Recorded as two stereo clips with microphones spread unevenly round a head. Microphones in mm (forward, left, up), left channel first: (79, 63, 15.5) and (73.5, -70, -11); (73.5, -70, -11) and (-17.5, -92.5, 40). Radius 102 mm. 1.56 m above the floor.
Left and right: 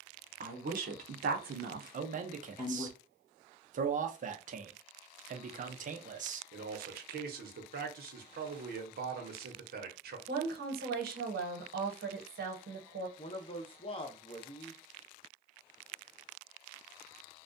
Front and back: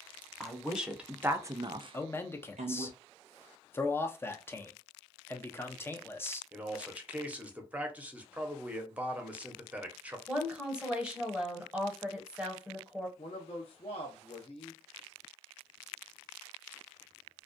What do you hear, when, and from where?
0.4 s a woman speaking: 75° right, 1.1 m; by 2.9 s 175° left, 0.7 m
1.9 s a man speaking: 65° right, 0.7 m
6.5 s a man speaking: 95° right, 0.9 m
10.3 s a woman speaking: 95° right, 1.1 m
13.2 s a man speaking: 85° left, 0.5 m